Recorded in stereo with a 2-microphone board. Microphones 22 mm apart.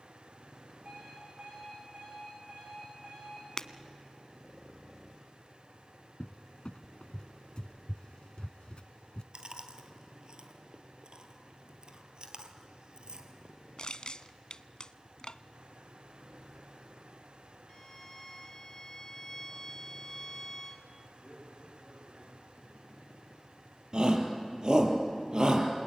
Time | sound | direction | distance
0.8 | an alarm clock | 60° right (ahead or behind) | 6.5 m
3.6 | breaking glass | 35° left (ahead or behind) | 0.8 m
6.2 | a cupboard door | 55° left (ahead or behind) | 0.5 m
9.3 | chewing | 40° right (ahead or behind) | 1.9 m
13.8 | crushing | 45° left (ahead or behind) | 0.6 m
17.7 | a violin | 30° left (ahead or behind) | 1.2 m
21.2 | a man speaking | 15° right (ahead or behind) | 8.5 m
23.9 | a shout | 45° right (ahead or behind) | 4.5 m